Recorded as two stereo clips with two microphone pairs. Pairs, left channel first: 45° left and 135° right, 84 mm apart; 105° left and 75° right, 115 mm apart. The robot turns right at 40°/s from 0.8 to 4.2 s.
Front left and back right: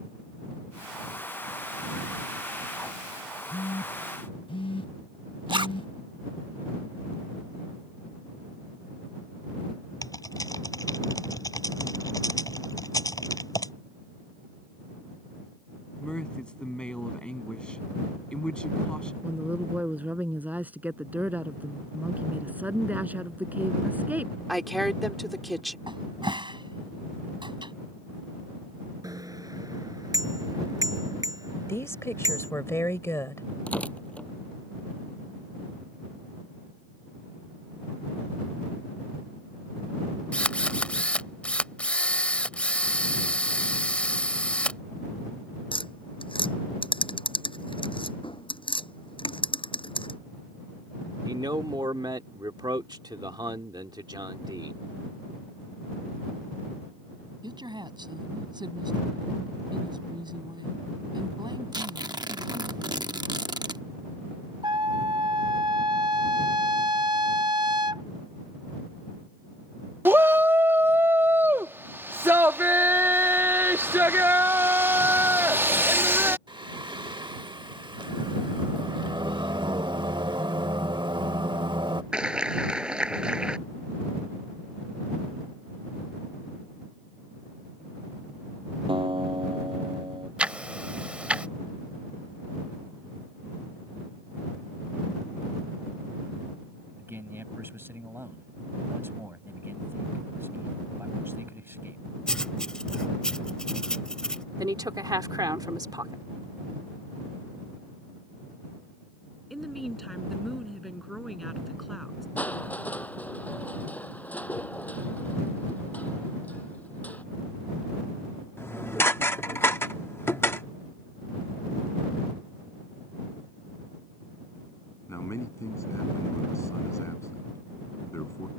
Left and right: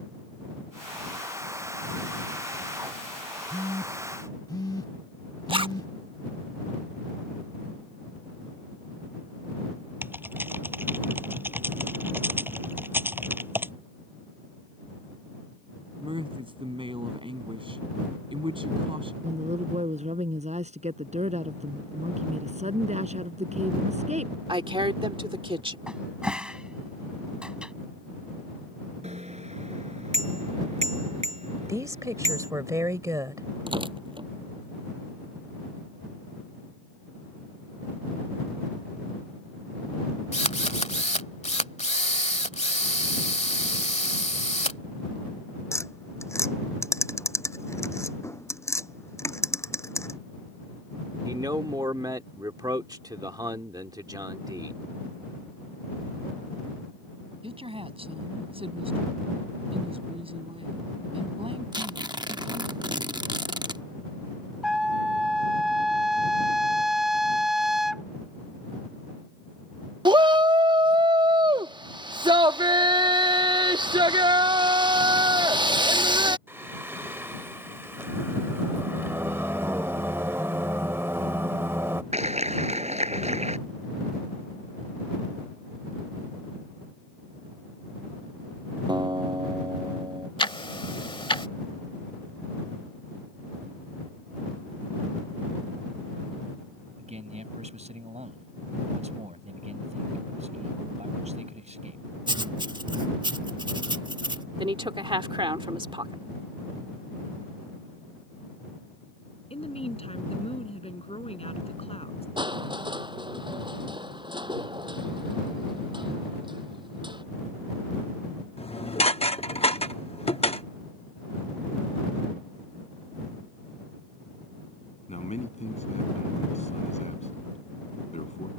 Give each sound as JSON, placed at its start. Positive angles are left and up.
{"t": 3.5, "sound": "a phone buzzing", "azimuth_deg": 25}
{"t": 5.5, "sound": "a zipper", "azimuth_deg": -115}
{"t": 10.0, "sound": "typing on a keyboard", "azimuth_deg": 0}
{"t": 16.0, "sound": "a man speaking", "azimuth_deg": -30}
{"t": 19.2, "sound": "a woman speaking", "azimuth_deg": -65}
{"t": 24.5, "sound": "a woman speaking", "azimuth_deg": -45}
{"t": 25.9, "sound": "a cupboard door", "azimuth_deg": -155}
{"t": 29.0, "sound": "a bicycle bell", "azimuth_deg": -90}
{"t": 31.7, "sound": "a woman speaking", "azimuth_deg": -10}
{"t": 33.7, "sound": "tearing paper", "azimuth_deg": -30}
{"t": 40.3, "sound": "a drill", "azimuth_deg": 120}
{"t": 45.7, "sound": "tapping", "azimuth_deg": 40}
{"t": 51.2, "sound": "a man speaking", "azimuth_deg": -120}
{"t": 57.4, "sound": "a woman speaking", "azimuth_deg": -105}
{"t": 61.7, "sound": "tearing paper", "azimuth_deg": -115}
{"t": 64.6, "sound": "a trumpet", "azimuth_deg": -160}
{"t": 70.0, "sound": "a shout", "azimuth_deg": -85}
{"t": 76.5, "sound": "singing", "azimuth_deg": -145}
{"t": 82.1, "sound": "a clap", "azimuth_deg": -55}
{"t": 88.9, "sound": "a guitar", "azimuth_deg": -120}
{"t": 90.4, "sound": "ticking", "azimuth_deg": 150}
{"t": 97.0, "sound": "a man speaking", "azimuth_deg": -70}
{"t": 102.3, "sound": "writing", "azimuth_deg": -30}
{"t": 104.6, "sound": "a woman speaking", "azimuth_deg": -105}
{"t": 109.5, "sound": "a woman speaking", "azimuth_deg": 135}
{"t": 112.4, "sound": "crushing", "azimuth_deg": -25}
{"t": 118.6, "sound": "dishes clattering", "azimuth_deg": 105}
{"t": 125.1, "sound": "a man speaking", "azimuth_deg": 100}